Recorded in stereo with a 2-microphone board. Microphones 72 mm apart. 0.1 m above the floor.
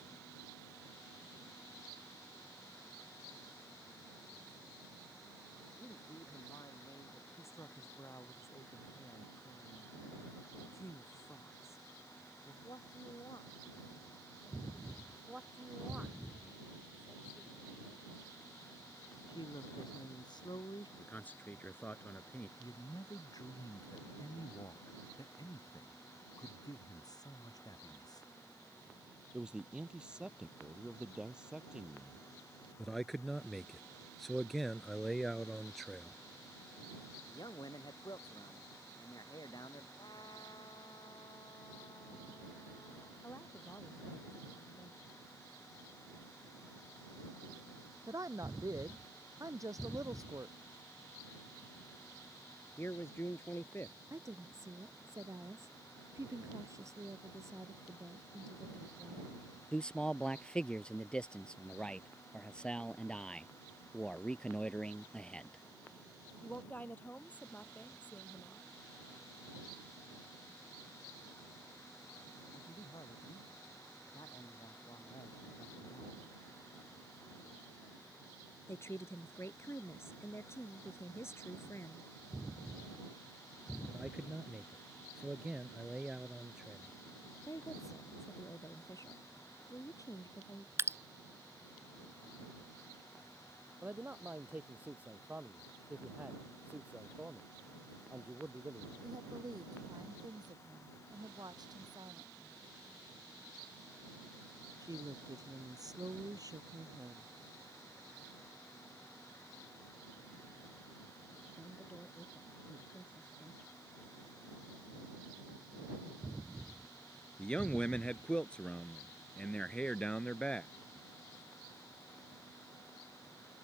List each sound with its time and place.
5.7 s a man speaking: 50° left (ahead or behind)
7.4 s a woman speaking: 40° left (ahead or behind)
12.6 s a woman speaking: 60° left (ahead or behind)
15.3 s a woman speaking: 10° right (ahead or behind)
19.3 s a woman speaking: 75° left (ahead or behind)
21.0 s a man speaking: 25° left (ahead or behind)
22.6 s a man speaking: 60° left (ahead or behind)
29.3 s a man speaking: 10° right (ahead or behind)
32.8 s a man speaking: centre (ahead or behind)
37.3 s a man speaking: 65° left (ahead or behind)
40.0 s a trumpet: 80° left
43.2 s a woman speaking: 40° left (ahead or behind)
48.1 s a woman speaking: 50° right (ahead or behind)
52.8 s a man speaking: 35° left (ahead or behind)
54.1 s a woman speaking: 45° right (ahead or behind)
59.7 s a man speaking: 10° left (ahead or behind)
66.4 s a woman speaking: 25° left (ahead or behind)
72.5 s a man speaking: 75° left (ahead or behind)
78.7 s a woman speaking: 40° left (ahead or behind)
83.9 s a man speaking: 10° right (ahead or behind)
87.5 s a woman speaking: 50° left (ahead or behind)
90.8 s dripping: 40° right (ahead or behind)
93.8 s a man speaking: 25° right (ahead or behind)
99.0 s a woman speaking: 65° right (ahead or behind)
104.8 s a woman speaking: 55° right (ahead or behind)
111.6 s a woman speaking: 15° left (ahead or behind)
117.4 s a man speaking: 15° left (ahead or behind)